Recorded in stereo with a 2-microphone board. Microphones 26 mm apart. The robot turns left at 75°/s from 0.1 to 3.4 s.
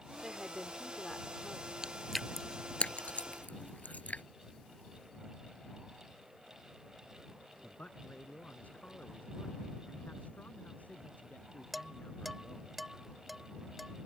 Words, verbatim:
There had been people at the home. The button radio on the collar was working and had strong enough signal to get through any number of roads.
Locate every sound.
0.2 s a woman speaking: 155° right; by 1.7 s 95° left
1.8 s chewing: 25° right (ahead or behind); by 4.2 s 80° left
7.6 s a man speaking: 85° left
11.7 s dishes clattering: 5° right (ahead or behind)